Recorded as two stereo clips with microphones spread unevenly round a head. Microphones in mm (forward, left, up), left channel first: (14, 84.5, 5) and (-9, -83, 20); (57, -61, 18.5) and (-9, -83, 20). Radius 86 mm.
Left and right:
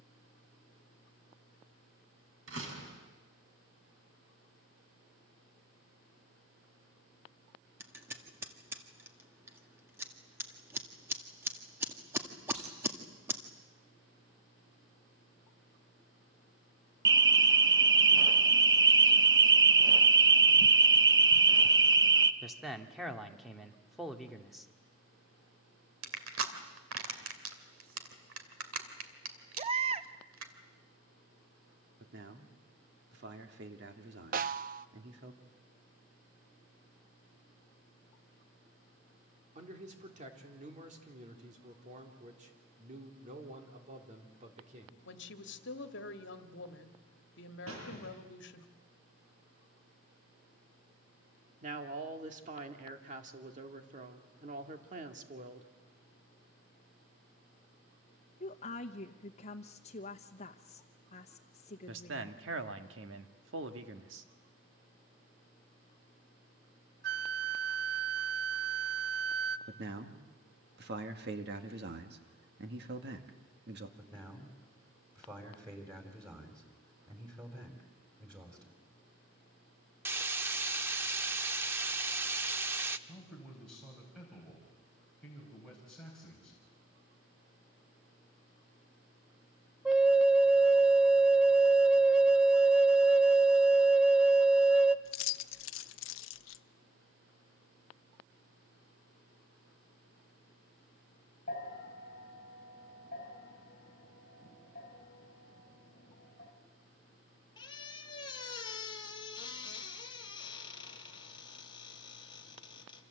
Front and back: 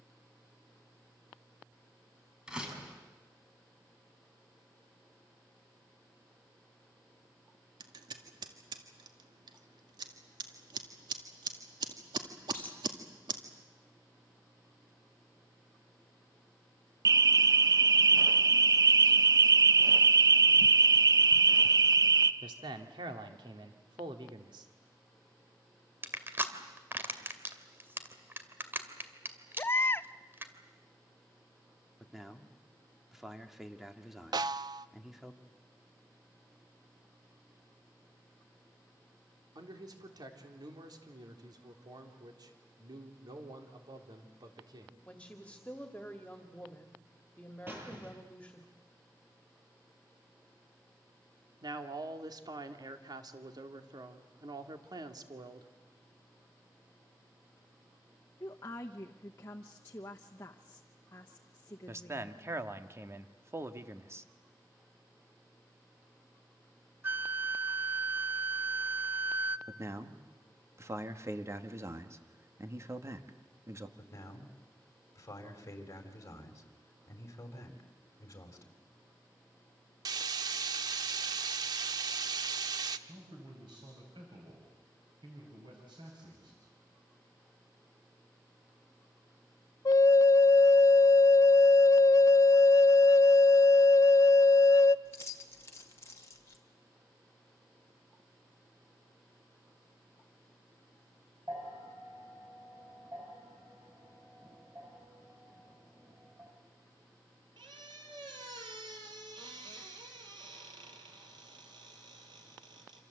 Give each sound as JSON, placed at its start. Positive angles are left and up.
{"t": 2.5, "sound": "a door slam", "azimuth_deg": -85, "distance_m": 6.5}
{"t": 7.8, "sound": "scissors", "azimuth_deg": -175, "distance_m": 1.8}
{"t": 12.5, "sound": "a dropped coin", "azimuth_deg": -45, "distance_m": 7.0}
{"t": 17.1, "sound": "an alarm", "azimuth_deg": -165, "distance_m": 0.8}
{"t": 22.4, "sound": "a man speaking", "azimuth_deg": 175, "distance_m": 1.9}
{"t": 26.0, "sound": "crushing", "azimuth_deg": -105, "distance_m": 2.5}
{"t": 29.6, "sound": "a baby crying", "azimuth_deg": -40, "distance_m": 0.8}
{"t": 32.0, "sound": "a man speaking", "azimuth_deg": -75, "distance_m": 2.5}
{"t": 34.3, "sound": "a snare drum", "azimuth_deg": -140, "distance_m": 0.6}
{"t": 39.5, "sound": "a man speaking", "azimuth_deg": -150, "distance_m": 3.5}
{"t": 45.0, "sound": "a woman speaking", "azimuth_deg": 100, "distance_m": 1.8}
{"t": 47.7, "sound": "a squeak", "azimuth_deg": -105, "distance_m": 10.0}
{"t": 51.6, "sound": "a woman speaking", "azimuth_deg": -145, "distance_m": 2.0}
{"t": 58.4, "sound": "a woman speaking", "azimuth_deg": 65, "distance_m": 1.0}
{"t": 61.9, "sound": "a man speaking", "azimuth_deg": -115, "distance_m": 1.8}
{"t": 67.0, "sound": "a flute", "azimuth_deg": -105, "distance_m": 0.8}
{"t": 69.7, "sound": "a man speaking", "azimuth_deg": -120, "distance_m": 2.0}
{"t": 74.0, "sound": "a man speaking", "azimuth_deg": -30, "distance_m": 4.0}
{"t": 80.0, "sound": "frying", "azimuth_deg": -170, "distance_m": 0.7}
{"t": 83.1, "sound": "a man speaking", "azimuth_deg": 170, "distance_m": 4.5}
{"t": 89.8, "sound": "a flute", "azimuth_deg": -15, "distance_m": 0.6}
{"t": 95.0, "sound": "keys jangling", "azimuth_deg": 90, "distance_m": 0.7}
{"t": 101.5, "sound": "a bell", "azimuth_deg": 130, "distance_m": 4.5}
{"t": 107.6, "sound": "a squeak", "azimuth_deg": 150, "distance_m": 2.5}